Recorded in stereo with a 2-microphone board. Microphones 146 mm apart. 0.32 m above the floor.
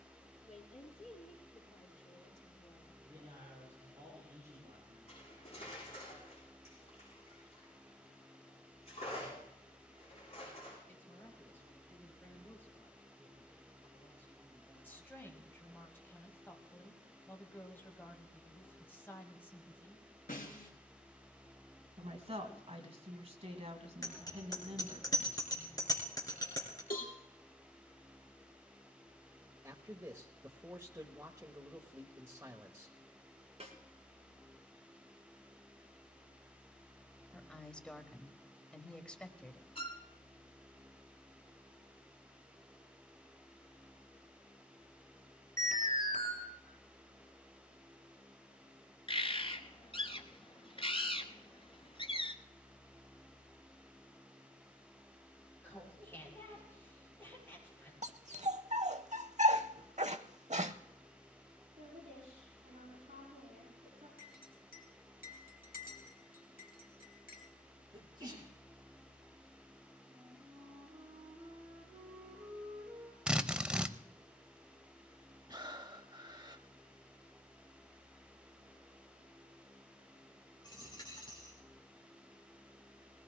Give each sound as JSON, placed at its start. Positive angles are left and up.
{"t": 0.4, "sound": "a woman speaking", "side_deg": 50, "distance_m": 6.5}
{"t": 3.0, "sound": "a man speaking", "side_deg": -25, "distance_m": 6.5}
{"t": 5.1, "sound": "cutlery clinking", "side_deg": 40, "distance_m": 9.5}
{"t": 10.9, "sound": "a woman speaking", "side_deg": 15, "distance_m": 7.5}
{"t": 14.8, "sound": "a woman speaking", "side_deg": 15, "distance_m": 2.0}
{"t": 20.3, "sound": "a snare drum", "side_deg": 70, "distance_m": 3.0}
{"t": 22.0, "sound": "a woman speaking", "side_deg": -40, "distance_m": 2.5}
{"t": 24.0, "sound": "a bicycle bell", "side_deg": 25, "distance_m": 3.0}
{"t": 26.9, "sound": "a cowbell", "side_deg": 80, "distance_m": 4.0}
{"t": 29.6, "sound": "a man speaking", "side_deg": -15, "distance_m": 0.9}
{"t": 33.6, "sound": "a snare drum", "side_deg": -45, "distance_m": 2.0}
{"t": 37.3, "sound": "a woman speaking", "side_deg": 10, "distance_m": 1.1}
{"t": 39.8, "sound": "a violin", "side_deg": 40, "distance_m": 1.1}
{"t": 45.6, "sound": "an alarm", "side_deg": -65, "distance_m": 5.5}
{"t": 49.1, "sound": "a bird", "side_deg": 40, "distance_m": 1.0}
{"t": 55.6, "sound": "laughter", "side_deg": 15, "distance_m": 6.5}
{"t": 58.0, "sound": "a dog barking", "side_deg": -50, "distance_m": 0.6}
{"t": 61.8, "sound": "a woman speaking", "side_deg": -50, "distance_m": 9.0}
{"t": 64.2, "sound": "a clink", "side_deg": 75, "distance_m": 4.0}
{"t": 67.9, "sound": "a sneeze", "side_deg": -30, "distance_m": 7.0}
{"t": 70.1, "sound": "a flute", "side_deg": -10, "distance_m": 5.0}
{"t": 73.3, "sound": "a drill", "side_deg": -5, "distance_m": 0.6}
{"t": 75.5, "sound": "breathing", "side_deg": -30, "distance_m": 0.9}
{"t": 80.6, "sound": "a dropped coin", "side_deg": 30, "distance_m": 4.0}